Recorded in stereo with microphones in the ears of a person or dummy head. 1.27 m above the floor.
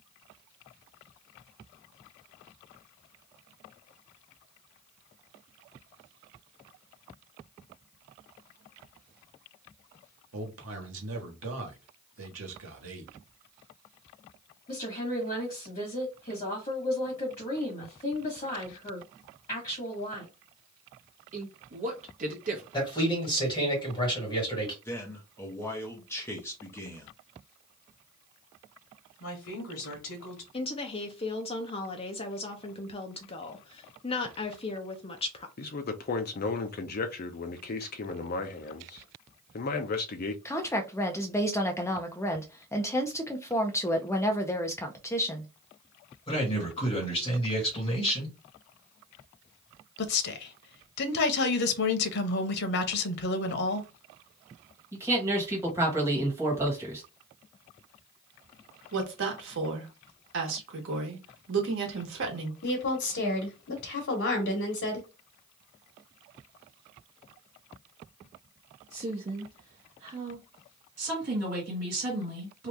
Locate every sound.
10.3 s a man speaking: 70° right (ahead or behind), 1.3 m
14.7 s a woman speaking: 35° left (ahead or behind), 1.5 m
21.3 s a man speaking: 45° right (ahead or behind), 1.0 m
22.7 s a man speaking: 20° left (ahead or behind), 1.7 m
24.9 s a man speaking: 10° left (ahead or behind), 1.0 m
29.2 s a woman speaking: 70° left (ahead or behind), 1.0 m
30.5 s a woman speaking: 25° left (ahead or behind), 0.6 m
35.6 s a man speaking: 45° left (ahead or behind), 0.6 m
40.5 s a woman speaking: 10° left (ahead or behind), 0.6 m
46.3 s a man speaking: 30° left (ahead or behind), 1.8 m
50.0 s a woman speaking: 55° left (ahead or behind), 0.7 m
54.9 s a man speaking: 15° right (ahead or behind), 1.5 m
58.9 s a woman speaking: 70° right (ahead or behind), 1.2 m
62.6 s a woman speaking: 65° left (ahead or behind), 1.2 m
68.9 s a woman speaking: 30° right (ahead or behind), 0.6 m
71.0 s a woman speaking: 60° right (ahead or behind), 1.8 m